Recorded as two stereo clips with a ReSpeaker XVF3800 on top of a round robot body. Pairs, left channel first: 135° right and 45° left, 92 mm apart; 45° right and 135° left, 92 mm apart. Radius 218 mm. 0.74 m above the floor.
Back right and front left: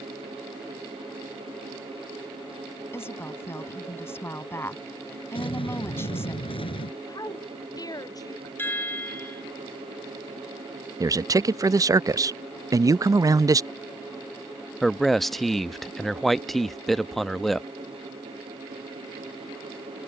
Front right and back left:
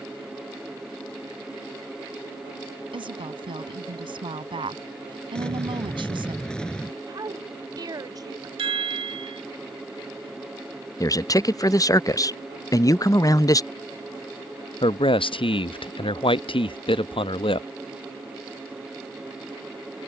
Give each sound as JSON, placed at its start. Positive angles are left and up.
{"t": 2.9, "sound": "a woman speaking", "azimuth_deg": 160}
{"t": 5.3, "sound": "an explosion", "azimuth_deg": -125}
{"t": 7.1, "sound": "a woman speaking", "azimuth_deg": 180}
{"t": 8.6, "sound": "a chime", "azimuth_deg": 155}
{"t": 11.0, "sound": "a man speaking", "azimuth_deg": 0}
{"t": 14.8, "sound": "a man speaking", "azimuth_deg": -45}